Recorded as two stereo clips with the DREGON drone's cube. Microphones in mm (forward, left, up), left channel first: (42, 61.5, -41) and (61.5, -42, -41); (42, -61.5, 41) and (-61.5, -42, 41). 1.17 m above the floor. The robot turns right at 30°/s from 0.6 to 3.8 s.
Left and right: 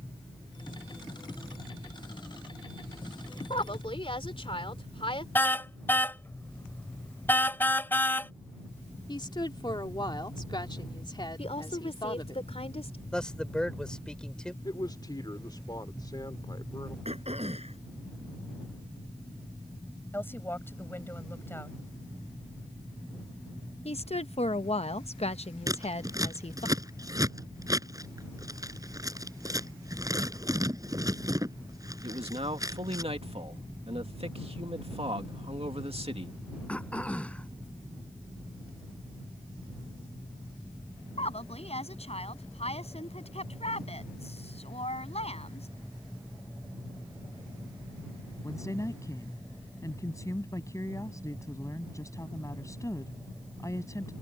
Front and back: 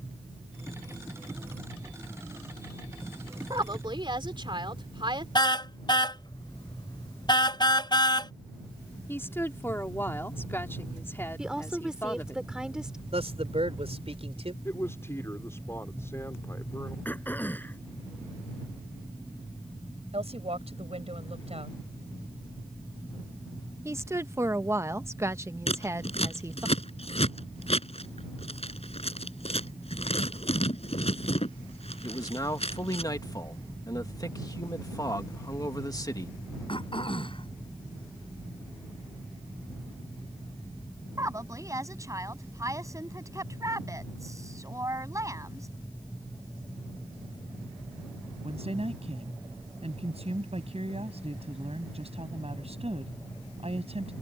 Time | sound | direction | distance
3.5 | a woman speaking | 120° left | ?
5.3 | a car horn | 30° left | ?
9.1 | a woman speaking | 55° left | ?
11.4 | a woman speaking | 85° left | ?
13.1 | a man speaking | 175° right | ?
14.6 | a man speaking | 55° left | ?
17.1 | throat clearing | 85° right | ?
20.1 | a woman speaking | 170° left | ?
23.9 | a woman speaking | 110° left | ?
25.7 | scissors | 25° right | ?
32.0 | a man speaking | 65° right | ?
36.7 | throat clearing | 25° left | ?
41.2 | a woman speaking | 110° left | ?
48.4 | a woman speaking | 160° left | ?